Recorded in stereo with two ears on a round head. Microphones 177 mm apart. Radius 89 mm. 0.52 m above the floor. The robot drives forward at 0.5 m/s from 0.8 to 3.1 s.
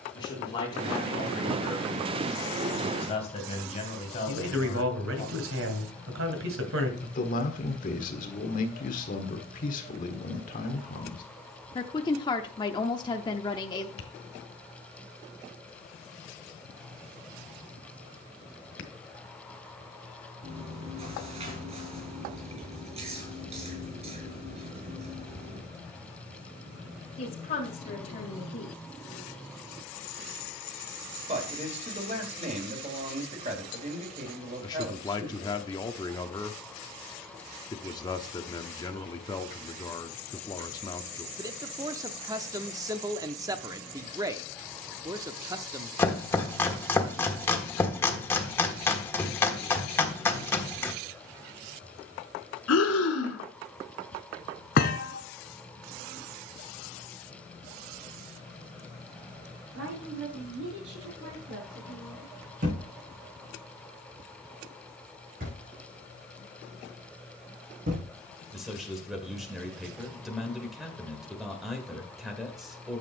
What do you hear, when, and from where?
0.1 s a man speaking: 25° left (ahead or behind), 4 m; by 5.3 s 30° left (ahead or behind), 3 m
4.3 s a man speaking: 75° right (ahead or behind), 2.5 m
7.0 s a man speaking: 40° left (ahead or behind), 1.6 m
11.8 s a woman speaking: 20° left (ahead or behind), 0.8 m
14.0 s tapping: 75° left (ahead or behind), 2.0 m
20.4 s chewing: 35° right (ahead or behind), 4.5 m
27.2 s a woman speaking: 35° left (ahead or behind), 2.5 m
31.3 s a man speaking: 35° right (ahead or behind), 2.5 m
34.6 s a man speaking: 20° left (ahead or behind), 0.7 m
41.4 s a man speaking: 15° right (ahead or behind), 0.6 m
46.0 s chopping: 10° left (ahead or behind), 1.3 m
52.7 s breathing: 85° left, 2.5 m
54.8 s a thud: 45° left (ahead or behind), 1.9 m
59.7 s a woman speaking: 75° right (ahead or behind), 4.5 m
62.6 s a thud: 40° right (ahead or behind), 4 m
68.5 s a man speaking: centre (ahead or behind), 1.9 m